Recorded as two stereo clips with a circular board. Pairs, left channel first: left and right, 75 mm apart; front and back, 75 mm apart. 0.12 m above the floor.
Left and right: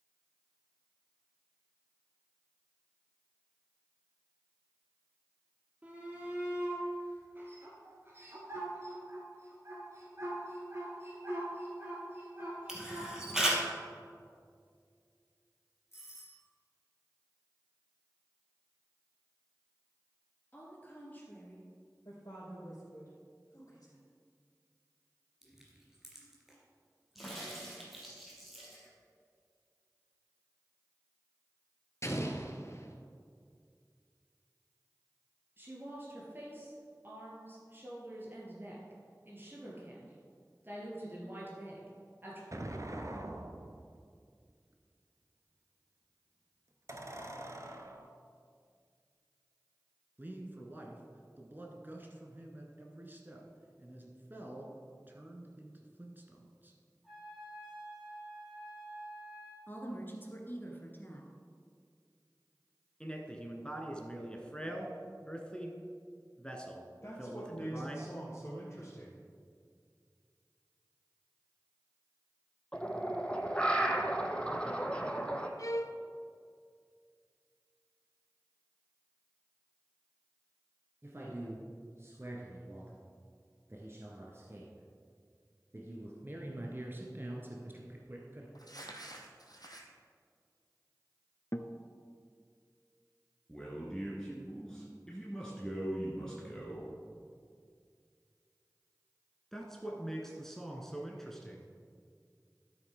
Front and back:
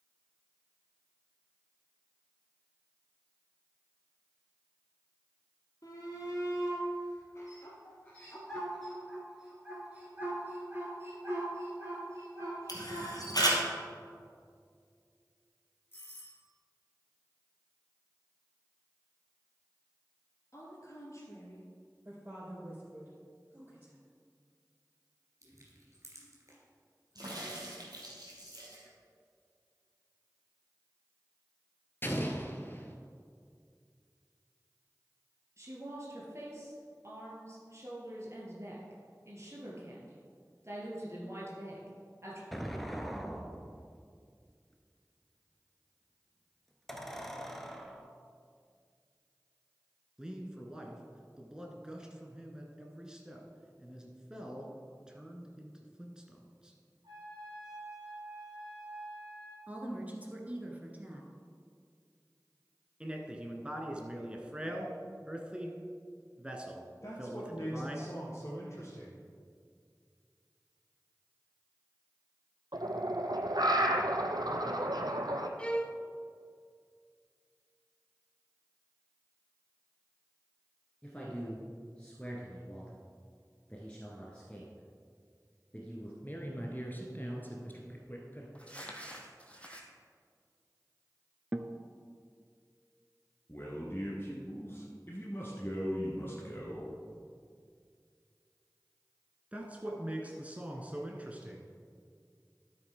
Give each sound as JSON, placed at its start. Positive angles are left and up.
{"t": 5.8, "sound": "a shout", "azimuth_deg": -20, "distance_m": 2.5}
{"t": 12.7, "sound": "a camera shutter", "azimuth_deg": -10, "distance_m": 2.0}
{"t": 15.9, "sound": "a doorbell", "azimuth_deg": 45, "distance_m": 3.5}
{"t": 20.5, "sound": "a woman speaking", "azimuth_deg": 30, "distance_m": 3.0}
{"t": 22.1, "sound": "a woman speaking", "azimuth_deg": 120, "distance_m": 4.0}
{"t": 25.4, "sound": "crushing", "azimuth_deg": -170, "distance_m": 2.5}
{"t": 27.1, "sound": "a crack", "azimuth_deg": 180, "distance_m": 3.0}
{"t": 32.0, "sound": "an explosion", "azimuth_deg": 55, "distance_m": 1.1}
{"t": 35.6, "sound": "a woman speaking", "azimuth_deg": -140, "distance_m": 2.5}
{"t": 42.5, "sound": "an explosion", "azimuth_deg": -90, "distance_m": 0.8}
{"t": 44.5, "sound": "a squeak", "azimuth_deg": -85, "distance_m": 0.8}
{"t": 50.2, "sound": "a man speaking", "azimuth_deg": -110, "distance_m": 1.4}
{"t": 57.0, "sound": "a trumpet", "azimuth_deg": -175, "distance_m": 3.0}
{"t": 59.7, "sound": "a woman speaking", "azimuth_deg": 125, "distance_m": 1.6}
{"t": 63.0, "sound": "a man speaking", "azimuth_deg": 135, "distance_m": 1.2}
{"t": 67.0, "sound": "a man speaking", "azimuth_deg": 40, "distance_m": 2.5}
{"t": 72.7, "sound": "a bird", "azimuth_deg": 165, "distance_m": 0.9}
{"t": 75.6, "sound": "a violin", "azimuth_deg": 70, "distance_m": 0.6}
{"t": 81.0, "sound": "a man speaking", "azimuth_deg": -65, "distance_m": 1.5}
{"t": 86.2, "sound": "a man speaking", "azimuth_deg": -50, "distance_m": 1.6}
{"t": 88.5, "sound": "crumpling", "azimuth_deg": 70, "distance_m": 1.4}
{"t": 91.5, "sound": "a guitar", "azimuth_deg": 120, "distance_m": 0.5}
{"t": 93.5, "sound": "a man speaking", "azimuth_deg": 15, "distance_m": 1.7}
{"t": 99.5, "sound": "a man speaking", "azimuth_deg": 165, "distance_m": 1.1}